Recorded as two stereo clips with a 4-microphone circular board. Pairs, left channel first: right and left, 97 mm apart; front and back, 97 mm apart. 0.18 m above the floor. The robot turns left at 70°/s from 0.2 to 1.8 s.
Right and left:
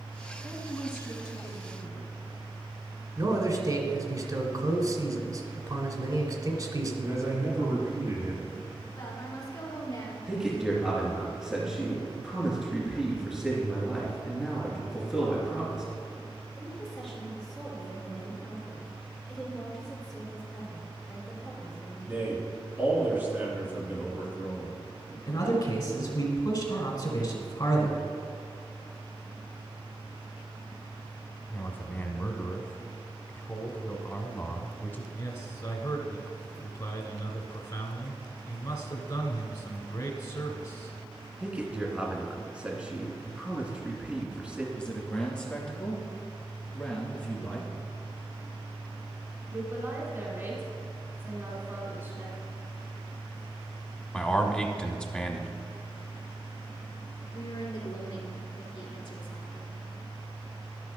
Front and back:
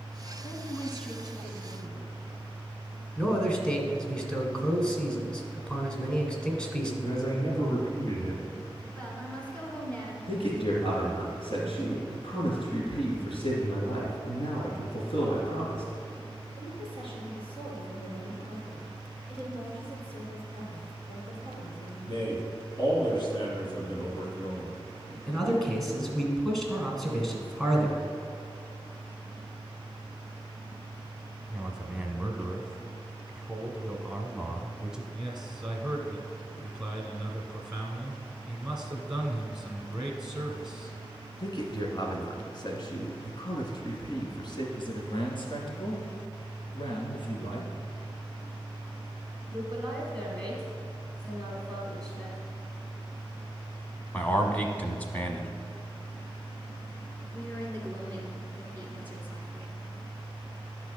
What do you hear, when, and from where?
0.4 s a woman speaking: 20° right, 1.7 m; by 2.2 s 115° right, 1.7 m
3.2 s a man speaking: 75° left, 1.6 m
7.0 s a man speaking: 40° left, 2.5 m
8.9 s a woman speaking: 70° right, 2 m
10.3 s a man speaking: 5° left, 2.5 m
16.6 s a woman speaking: 5° right, 3.5 m
22.0 s a man speaking: 25° left, 3 m
25.3 s a man speaking: 85° right, 1.9 m
31.5 s a man speaking: 110° right, 1.0 m
35.1 s a man speaking: 95° right, 1.3 m
41.4 s a man speaking: 15° left, 1.8 m
44.8 s a man speaking: 10° right, 2 m
49.5 s a woman speaking: 75° left, 1.7 m
54.1 s a man speaking: 30° right, 1.0 m
57.3 s a woman speaking: 70° right, 2.5 m